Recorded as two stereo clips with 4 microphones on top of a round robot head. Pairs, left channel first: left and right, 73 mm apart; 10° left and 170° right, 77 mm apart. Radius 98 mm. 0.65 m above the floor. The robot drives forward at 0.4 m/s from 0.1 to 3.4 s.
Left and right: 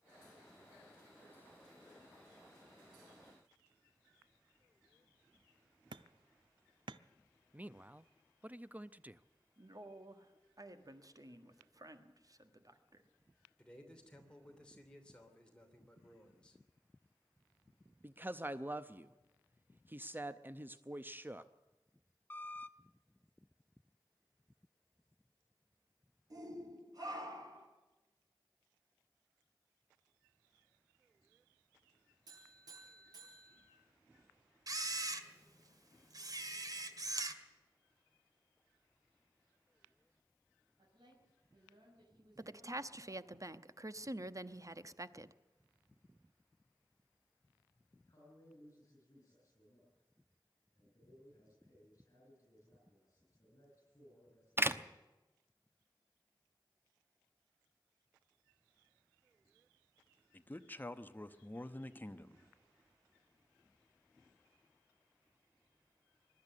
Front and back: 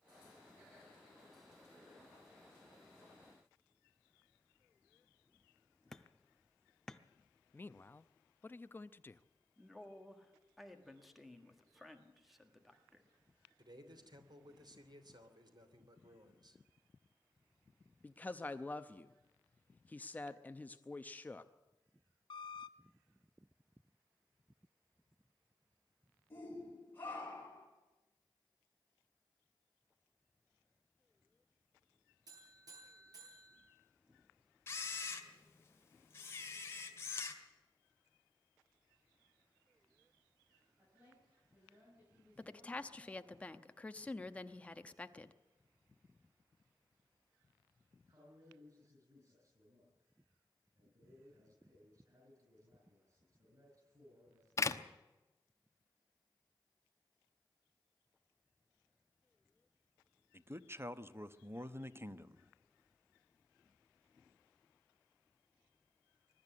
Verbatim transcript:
Meanwhile, what are you going to do? No, I had been staying with a friend, said the doctor. Today this temple with the city itself is nothing but ruins. Because I love you, he said, and his voice shook. Ooh, ha! But the catastrophe at the bank occurred sooner than he had expected. A good child is worth more than a kingdom.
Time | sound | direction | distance
5.9 | hammering | 75° right | 0.6 m
7.5 | a man speaking | 35° right | 0.6 m
9.6 | a man speaking | 80° right | 1.8 m
13.6 | a man speaking | 170° left | 3 m
18.0 | a woman speaking | 45° right | 0.7 m
22.3 | a squeak | 25° left | 0.9 m
26.3 | a shout | 55° right | 4.5 m
32.3 | a buzzer | 130° right | 10 m
34.7 | a camera shutter | 50° right | 1.8 m
40.8 | a woman speaking | 105° right | 5.5 m
42.4 | a woman speaking | 60° right | 1.0 m
48.1 | a man speaking | 145° left | 8.5 m
54.6 | a door slam | 35° right | 1.0 m
60.3 | a man speaking | 145° left | 1.0 m